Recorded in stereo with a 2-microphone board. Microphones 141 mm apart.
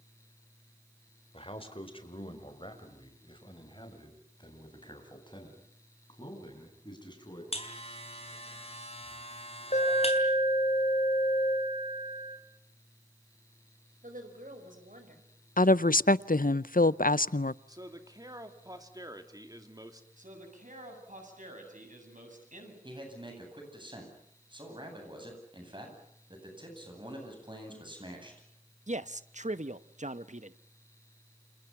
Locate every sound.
1.3 s a man speaking: 40° left (ahead or behind), 3.5 m; by 7.4 s 30° left (ahead or behind), 9 m
7.5 s a buzzer: 45° left (ahead or behind), 3.5 m
9.7 s an alarm: 60° left (ahead or behind), 4.5 m
14.0 s a woman speaking: 75° right (ahead or behind), 5 m
15.6 s a woman speaking: 80° left, 0.6 m
17.7 s a man speaking: 25° right (ahead or behind), 2.5 m
20.2 s a man speaking: 65° right (ahead or behind), 8 m
22.8 s a man speaking: 35° right (ahead or behind), 9.5 m
28.9 s a man speaking: 60° right (ahead or behind), 1.0 m